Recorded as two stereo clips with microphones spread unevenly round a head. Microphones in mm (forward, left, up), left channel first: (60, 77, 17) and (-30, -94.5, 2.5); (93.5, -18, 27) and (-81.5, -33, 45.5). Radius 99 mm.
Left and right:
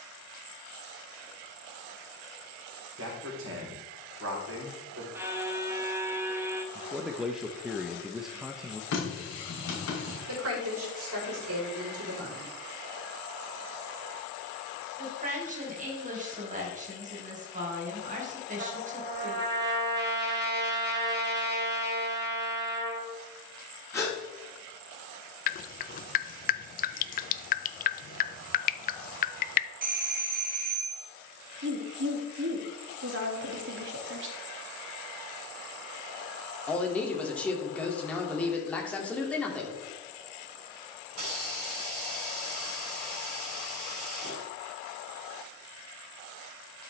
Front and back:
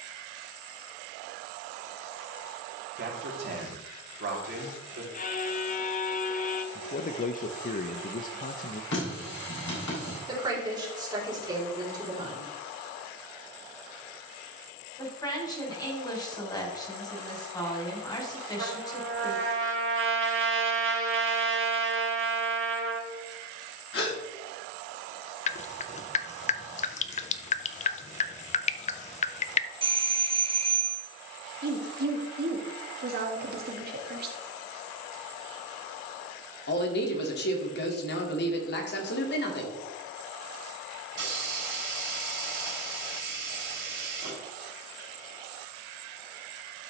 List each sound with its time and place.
3.0 s a man speaking: 145° right, 3 m
5.2 s a violin: 40° right, 0.9 m
6.8 s a man speaking: 30° right, 0.7 m
8.9 s a running tap: 35° left, 3.5 m
10.3 s a woman speaking: 105° right, 3.5 m
15.0 s a woman speaking: 65° right, 3 m
18.6 s a trumpet: 160° right, 2.5 m
23.9 s a gasp: 15° right, 4 m
25.5 s dripping: 25° left, 0.5 m
29.8 s a doorbell: 120° right, 1.1 m
31.6 s a woman speaking: 140° right, 2.0 m
36.7 s a man speaking: 20° right, 2 m
41.1 s a hiss: 145° right, 3.5 m